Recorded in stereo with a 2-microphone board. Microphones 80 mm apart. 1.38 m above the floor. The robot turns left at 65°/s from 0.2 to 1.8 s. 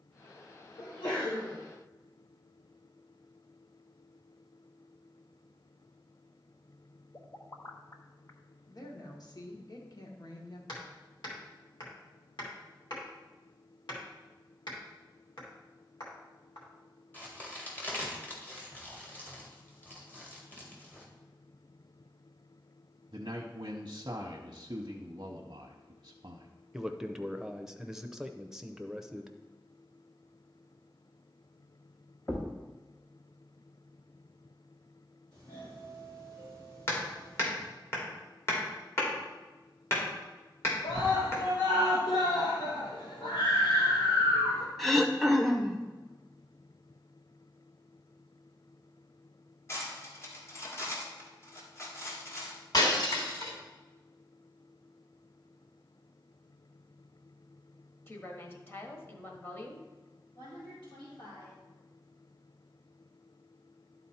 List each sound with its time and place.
0.8 s a sneeze: 120° left, 2.0 m; by 1.6 s 65° left, 2.0 m
7.1 s a pop: 35° left (ahead or behind), 0.8 m
8.7 s a woman speaking: 55° left (ahead or behind), 1.5 m
10.7 s hammering: 65° left (ahead or behind), 2.5 m
17.1 s a crack: 20° left (ahead or behind), 1.7 m
23.1 s a man speaking: 75° right (ahead or behind), 0.7 m
26.7 s a man speaking: 5° right (ahead or behind), 0.7 m
32.3 s a thud: 25° left (ahead or behind), 1.1 m
35.3 s a doorbell: 65° left (ahead or behind), 3.5 m
36.9 s hammering: 35° left (ahead or behind), 2.5 m
40.8 s a scream: 65° left (ahead or behind), 1.3 m
44.8 s throat clearing: centre (ahead or behind), 0.7 m
49.7 s cutlery clinking: 35° left (ahead or behind), 1.7 m
52.7 s breaking glass: 55° left (ahead or behind), 3 m
58.1 s a woman speaking: 30° left (ahead or behind), 1.3 m
60.4 s a woman speaking: 85° left, 3 m